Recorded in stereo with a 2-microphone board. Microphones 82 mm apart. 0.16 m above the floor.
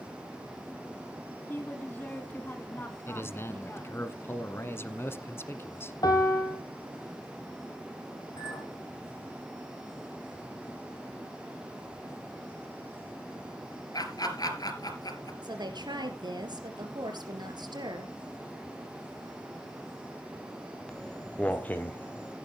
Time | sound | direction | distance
1.5 | a woman speaking | 25° left (ahead or behind) | 1.1 m
3.1 | a man speaking | 30° left (ahead or behind) | 1.3 m
6.0 | a piano | 55° left (ahead or behind) | 2.5 m
8.4 | a clink | 60° left (ahead or behind) | 4.5 m
13.9 | laughter | 55° left (ahead or behind) | 2.5 m
15.4 | a woman speaking | 65° right (ahead or behind) | 3 m
20.9 | footsteps | 10° left (ahead or behind) | 1.7 m